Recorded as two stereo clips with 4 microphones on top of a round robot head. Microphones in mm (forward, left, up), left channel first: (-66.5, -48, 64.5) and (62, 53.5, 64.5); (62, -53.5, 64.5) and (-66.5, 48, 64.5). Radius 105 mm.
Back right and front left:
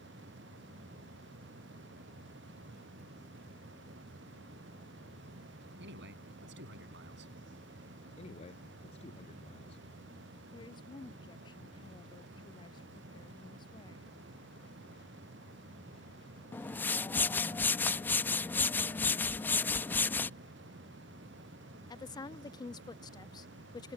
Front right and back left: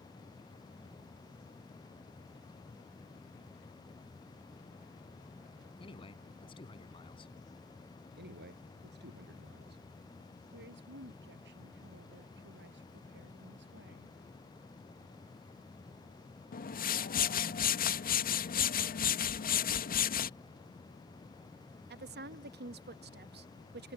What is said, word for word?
Anyway, that's two hundred miles. Anyway, that's two hundred miles. There is one objection, however, to rice prepared in this way. At the sound of the king's footsteps, which could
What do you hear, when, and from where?
5.8 s a man speaking: 25° left
8.2 s a man speaking: 165° left
10.5 s a woman speaking: 155° left
16.5 s a whoosh: 65° right
21.9 s a woman speaking: 155° left